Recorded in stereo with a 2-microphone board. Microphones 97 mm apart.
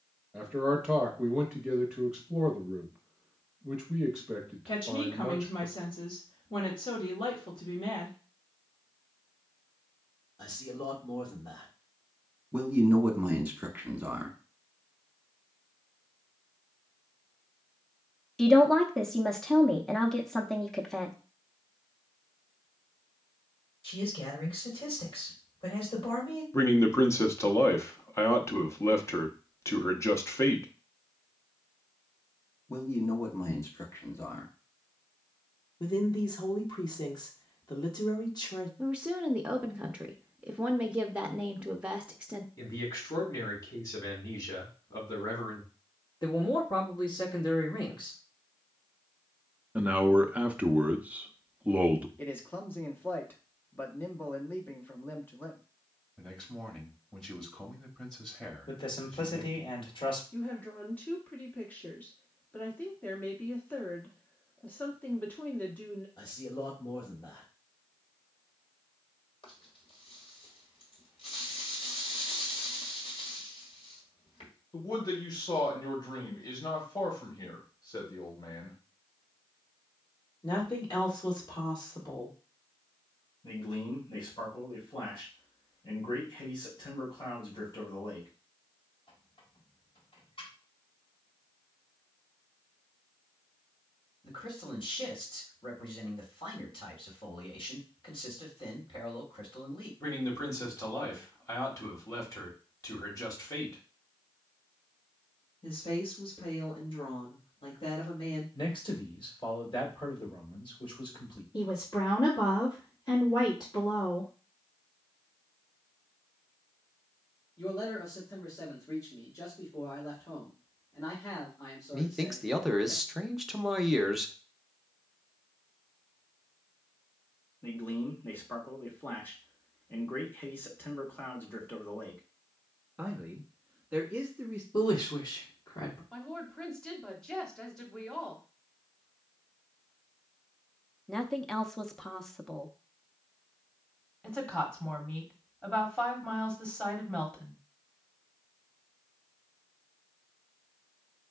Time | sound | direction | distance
0.3 | a man speaking | 10° right (ahead or behind) | 0.9 m
4.7 | a woman speaking | 60° left (ahead or behind) | 2.5 m
10.4 | a man speaking | 45° left (ahead or behind) | 1.6 m
12.5 | a man speaking | 15° right (ahead or behind) | 1.0 m
18.4 | a woman speaking | 5° left (ahead or behind) | 0.6 m
23.8 | a man speaking | 65° left (ahead or behind) | 3 m
26.5 | a man speaking | 30° left (ahead or behind) | 0.6 m
32.7 | a man speaking | 30° left (ahead or behind) | 1.0 m
35.8 | a woman speaking | 45° left (ahead or behind) | 1.2 m
38.8 | a woman speaking | 10° right (ahead or behind) | 0.6 m
42.6 | a man speaking | 40° left (ahead or behind) | 2 m
46.2 | a man speaking | 55° left (ahead or behind) | 1.3 m
49.8 | a man speaking | 15° right (ahead or behind) | 0.5 m
52.2 | a man speaking | 20° left (ahead or behind) | 0.9 m
56.2 | a man speaking | 10° left (ahead or behind) | 1.1 m
58.7 | a man speaking | 65° left (ahead or behind) | 1.9 m
60.3 | a woman speaking | 15° left (ahead or behind) | 1.0 m
66.2 | a man speaking | 60° left (ahead or behind) | 1.6 m
69.4 | a rattle | 80° left | 1.7 m
74.7 | a man speaking | 45° left (ahead or behind) | 1.6 m
80.4 | a woman speaking | 50° left (ahead or behind) | 1.9 m
83.4 | a man speaking | 55° left (ahead or behind) | 2.5 m
89.1 | a squeak | 70° left (ahead or behind) | 1.8 m
94.2 | a man speaking | 65° left (ahead or behind) | 2 m
100.0 | a man speaking | 35° left (ahead or behind) | 1.6 m
105.6 | a woman speaking | 70° left (ahead or behind) | 3 m
108.5 | a man speaking | 55° left (ahead or behind) | 2 m
111.5 | a woman speaking | 45° left (ahead or behind) | 1.5 m
117.6 | a man speaking | 35° left (ahead or behind) | 1.6 m
121.9 | a man speaking | centre (ahead or behind) | 0.6 m
127.6 | a man speaking | 20° left (ahead or behind) | 1.2 m
133.0 | a man speaking | 10° right (ahead or behind) | 1.3 m
134.7 | a woman speaking | 50° left (ahead or behind) | 1.3 m
136.1 | a woman speaking | 5° left (ahead or behind) | 1.2 m
141.1 | a woman speaking | 5° left (ahead or behind) | 0.5 m
144.2 | a woman speaking | 10° left (ahead or behind) | 1.3 m